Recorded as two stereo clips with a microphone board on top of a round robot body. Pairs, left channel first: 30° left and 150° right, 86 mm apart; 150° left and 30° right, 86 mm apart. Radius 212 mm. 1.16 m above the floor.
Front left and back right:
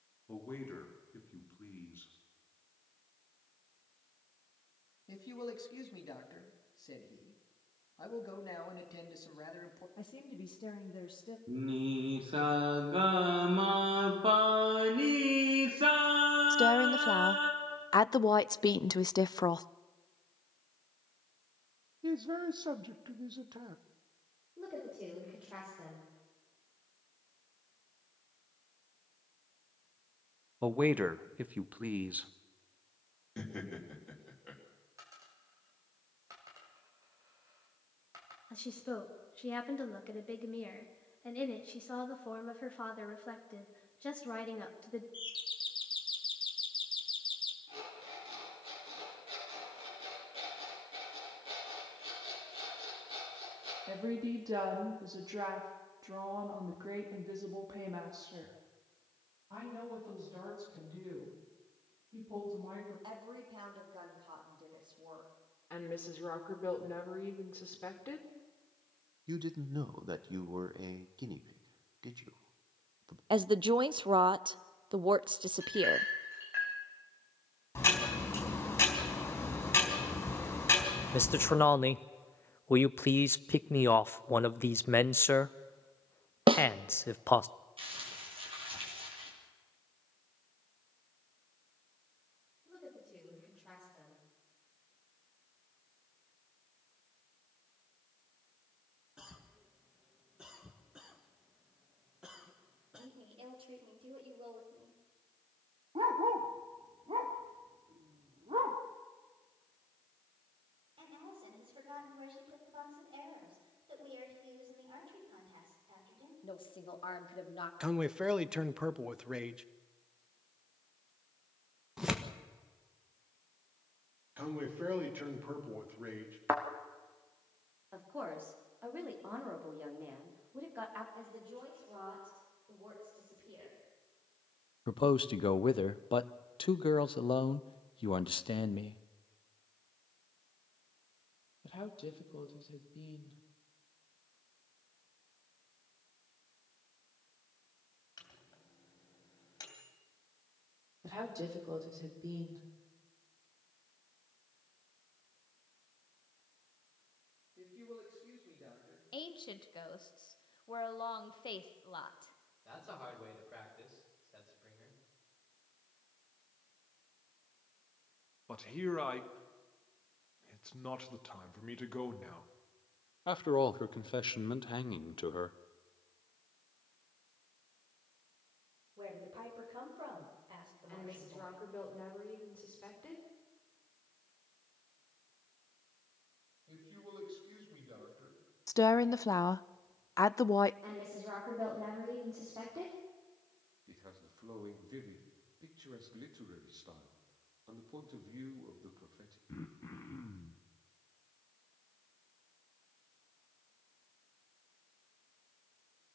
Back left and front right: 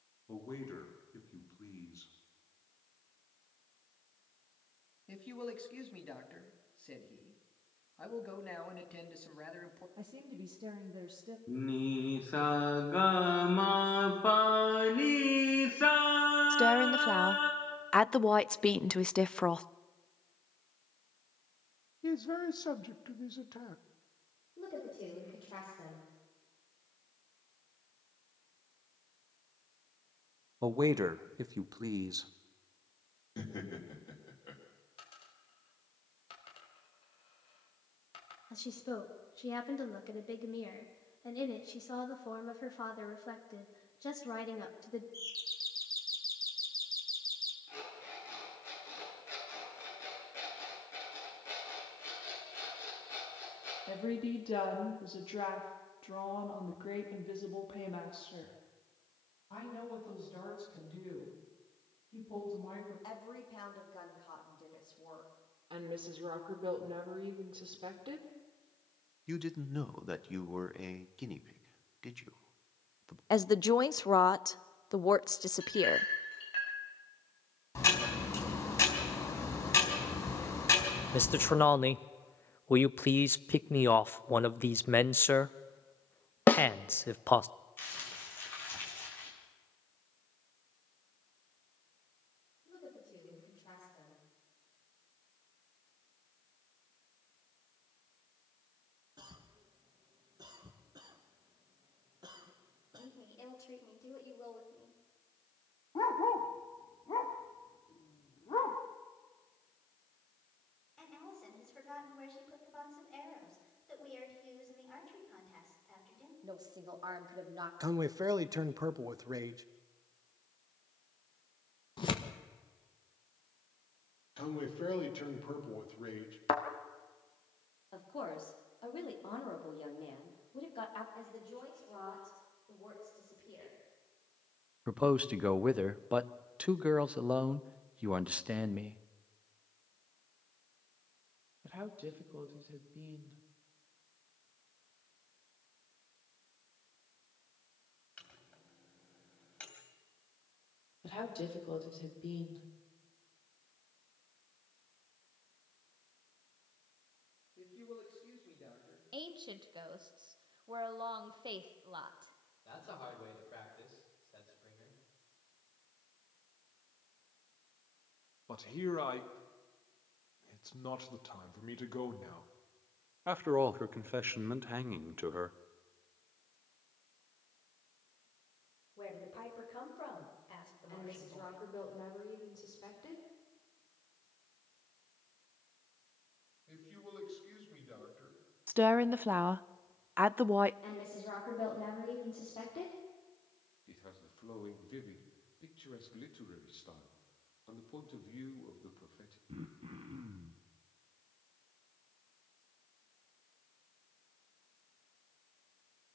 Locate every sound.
0.3 s a man speaking: 95° left, 4 m
5.1 s a man speaking: 75° left, 3 m
10.0 s a woman speaking: 5° right, 1.8 m
11.5 s singing: 140° right, 2.5 m
16.5 s a woman speaking: 70° left, 0.5 m
22.0 s a man speaking: 175° right, 1.4 m
24.6 s a woman speaking: 135° left, 4.5 m
30.6 s a man speaking: 75° right, 0.7 m
33.4 s laughter: 115° left, 4 m
35.0 s a dropped coin: 155° left, 1.8 m
38.5 s a woman speaking: 105° left, 3.5 m
45.1 s a doorbell: 15° left, 2 m
47.7 s an alarm clock: 150° right, 10 m
53.9 s a woman speaking: 165° left, 2 m
59.5 s a woman speaking: 165° left, 10 m
63.0 s a woman speaking: straight behind, 3.5 m
65.7 s a woman speaking: 35° right, 2.5 m
69.3 s a man speaking: 115° right, 1.1 m
73.3 s a woman speaking: 170° right, 0.5 m
75.6 s a clink: 150° left, 5.5 m
77.8 s ticking: 95° left, 4 m
81.1 s a man speaking: 90° left, 0.6 m
86.5 s a snare drum: 140° right, 0.7 m
87.8 s crumpling: 140° right, 4 m
92.7 s a woman speaking: 130° left, 10 m
99.2 s a cough: 70° right, 1.8 m
102.9 s a woman speaking: 155° right, 4.5 m
106.0 s a dog barking: 170° right, 1.3 m
111.0 s a woman speaking: 125° right, 8 m
116.4 s a woman speaking: 10° left, 2 m
117.8 s a man speaking: 70° right, 1.1 m
122.0 s tearing paper: 130° left, 1.6 m
124.4 s a man speaking: 140° left, 3.5 m
126.5 s a thud: 145° left, 1.5 m
127.9 s a woman speaking: 140° left, 4 m
131.1 s a woman speaking: 175° right, 6.5 m
134.9 s a man speaking: 45° left, 0.7 m
141.6 s a woman speaking: 40° left, 1.7 m
148.2 s a microwave: 75° left, 2.5 m
151.0 s a woman speaking: 160° left, 3.5 m
157.6 s a man speaking: 145° left, 5 m
159.1 s a woman speaking: straight ahead, 1.4 m
162.7 s a man speaking: 130° left, 6 m
168.5 s a man speaking: 110° left, 1.5 m
173.3 s a man speaking: 30° left, 0.9 m
179.0 s a woman speaking: straight behind, 5 m
180.9 s a woman speaking: 105° left, 4.5 m
186.7 s a man speaking: 125° right, 8 m
188.7 s a woman speaking: 25° left, 0.6 m
190.8 s a woman speaking: 155° left, 4 m
193.9 s a man speaking: 170° left, 3 m
199.5 s throat clearing: 25° right, 0.8 m